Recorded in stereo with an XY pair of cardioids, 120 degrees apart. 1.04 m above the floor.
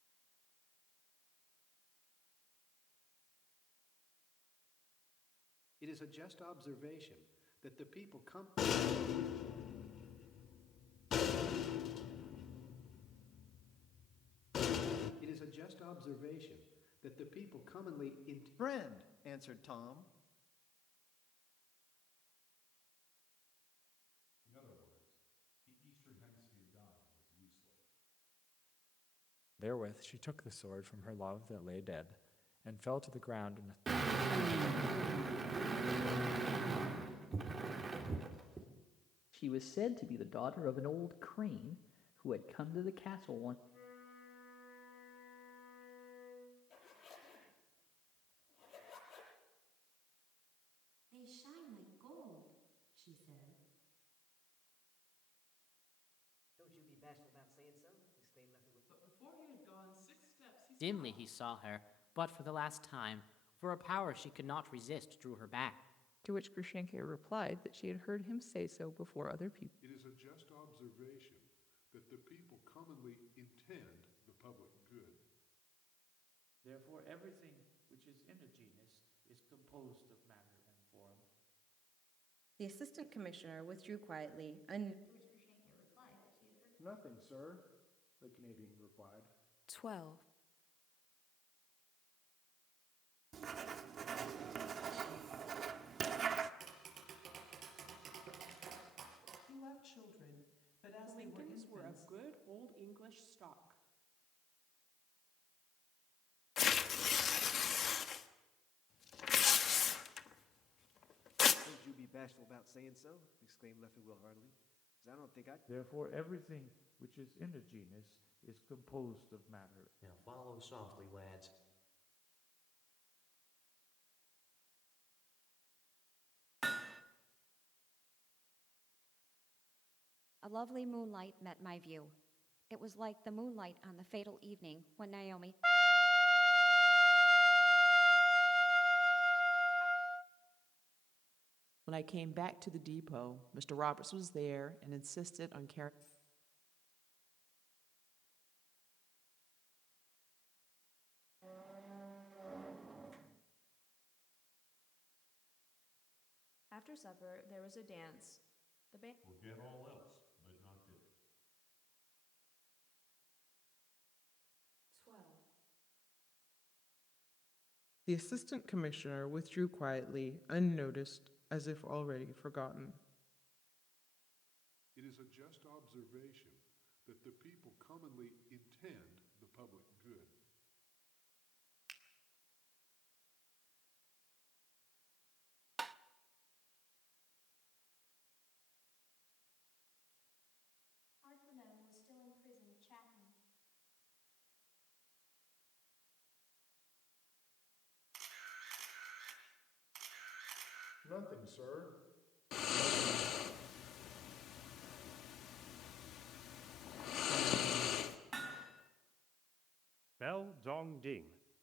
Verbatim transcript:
It is a just observation that the people come... It is a just observation that the people commonly... In Friend, answered Tom. In other words, the Eastern Hemisphere god was useless. Therewith she took the sword from her love that lay dead, and fell to the ground in a... She was said to be the daughter of an old crane who had come to the castle one... They shine like gold, she said. Don't you be bashful about saying so, exclaimed nothing with... But before he had gone six steps, he Dimly he saw her, but for the last time, for a power she could not resist drew her back. To which Grushenka replied that she had heard him say so before other people. It is a just observation that the people commonly intend the public good. Therefore, everything which is in a genus is composed of matter and form. The assistant commissioner withdrew quietly, and... To which Grushenka replied that she had heard... Nothing, sir, the Canadian replied. Twelve. Children, but as the Lincolns were, were of good old English stock. Don't you be bashful about saying so, exclaimed Leffingwell heartily, because I don't think I... Therefore, everything which is in a genus is composed of matter. Now follow softly, lads. A lovely moonlight met my view. It was like the moonlight on the fatal evening when Naomi... When I came back to the depot, Mister Roberts was there and insisted on carrying... After supper, there was a dance. The band... Forget all else, but not this. Twelve. The assistant commissioner withdrew quietly, unnoticed, as if already forgotten. It is a just observation that the people commonly intend the public good. Hardquanonne was still in prison at Chatham. Nothing, sir. Bell Dong Ding.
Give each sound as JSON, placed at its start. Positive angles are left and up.
{"t": 5.8, "sound": "a man speaking", "azimuth_deg": 5, "distance_m": 2.0}
{"t": 8.6, "sound": "a rattle", "azimuth_deg": 50, "distance_m": 1.4}
{"t": 15.2, "sound": "a man speaking", "azimuth_deg": 60, "distance_m": 2.0}
{"t": 18.6, "sound": "a man speaking", "azimuth_deg": 55, "distance_m": 1.3}
{"t": 24.4, "sound": "a man speaking", "azimuth_deg": 50, "distance_m": 5.0}
{"t": 29.6, "sound": "a man speaking", "azimuth_deg": 15, "distance_m": 0.6}
{"t": 33.9, "sound": "a drill", "azimuth_deg": -30, "distance_m": 3.5}
{"t": 39.3, "sound": "a man speaking", "azimuth_deg": 55, "distance_m": 0.8}
{"t": 43.7, "sound": "a flute", "azimuth_deg": 55, "distance_m": 10.0}
{"t": 46.7, "sound": "a zipper", "azimuth_deg": 50, "distance_m": 8.5}
{"t": 51.1, "sound": "a woman speaking", "azimuth_deg": -70, "distance_m": 7.5}
{"t": 56.6, "sound": "a man speaking", "azimuth_deg": 0, "distance_m": 5.0}
{"t": 58.9, "sound": "a woman speaking", "azimuth_deg": 60, "distance_m": 8.5}
{"t": 60.8, "sound": "a man speaking", "azimuth_deg": 55, "distance_m": 0.8}
{"t": 66.2, "sound": "a woman speaking", "azimuth_deg": 15, "distance_m": 0.6}
{"t": 69.8, "sound": "a man speaking", "azimuth_deg": 70, "distance_m": 2.5}
{"t": 76.6, "sound": "a man speaking", "azimuth_deg": -60, "distance_m": 3.0}
{"t": 82.6, "sound": "a woman speaking", "azimuth_deg": -40, "distance_m": 1.5}
{"t": 85.0, "sound": "a woman speaking", "azimuth_deg": 50, "distance_m": 9.5}
{"t": 86.8, "sound": "a man speaking", "azimuth_deg": 15, "distance_m": 1.9}
{"t": 89.7, "sound": "a woman speaking", "azimuth_deg": 45, "distance_m": 0.7}
{"t": 93.3, "sound": "writing", "azimuth_deg": -50, "distance_m": 1.2}
{"t": 96.6, "sound": "tapping", "azimuth_deg": -55, "distance_m": 4.0}
{"t": 99.5, "sound": "a woman speaking", "azimuth_deg": 60, "distance_m": 6.0}
{"t": 101.1, "sound": "a woman speaking", "azimuth_deg": -60, "distance_m": 1.8}
{"t": 106.6, "sound": "tearing paper", "azimuth_deg": 45, "distance_m": 1.2}
{"t": 111.7, "sound": "a man speaking", "azimuth_deg": 40, "distance_m": 1.4}
{"t": 115.7, "sound": "a man speaking", "azimuth_deg": 25, "distance_m": 0.9}
{"t": 120.0, "sound": "a man speaking", "azimuth_deg": 20, "distance_m": 4.0}
{"t": 126.6, "sound": "hammering", "azimuth_deg": -20, "distance_m": 1.2}
{"t": 130.4, "sound": "a woman speaking", "azimuth_deg": -20, "distance_m": 0.8}
{"t": 135.6, "sound": "a trumpet", "azimuth_deg": 0, "distance_m": 0.6}
{"t": 141.9, "sound": "a woman speaking", "azimuth_deg": -55, "distance_m": 0.7}
{"t": 146.0, "sound": "a dropped coin", "azimuth_deg": 60, "distance_m": 9.5}
{"t": 151.4, "sound": "a squeak", "azimuth_deg": -25, "distance_m": 1.0}
{"t": 156.7, "sound": "a woman speaking", "azimuth_deg": 20, "distance_m": 1.5}
{"t": 159.2, "sound": "a man speaking", "azimuth_deg": 30, "distance_m": 6.5}
{"t": 164.9, "sound": "a woman speaking", "azimuth_deg": -55, "distance_m": 4.5}
{"t": 168.1, "sound": "a woman speaking", "azimuth_deg": 15, "distance_m": 0.6}
{"t": 175.0, "sound": "a man speaking", "azimuth_deg": -65, "distance_m": 1.8}
{"t": 181.9, "sound": "a finger snap", "azimuth_deg": -20, "distance_m": 1.8}
{"t": 185.8, "sound": "tapping", "azimuth_deg": -25, "distance_m": 0.6}
{"t": 191.2, "sound": "a woman speaking", "azimuth_deg": 55, "distance_m": 8.5}
{"t": 198.1, "sound": "a camera shutter", "azimuth_deg": -60, "distance_m": 3.0}
{"t": 201.0, "sound": "a man speaking", "azimuth_deg": 45, "distance_m": 5.0}
{"t": 202.5, "sound": "snoring", "azimuth_deg": 65, "distance_m": 1.6}
{"t": 208.3, "sound": "hammering", "azimuth_deg": -25, "distance_m": 5.0}
{"t": 210.2, "sound": "a man speaking", "azimuth_deg": -30, "distance_m": 0.6}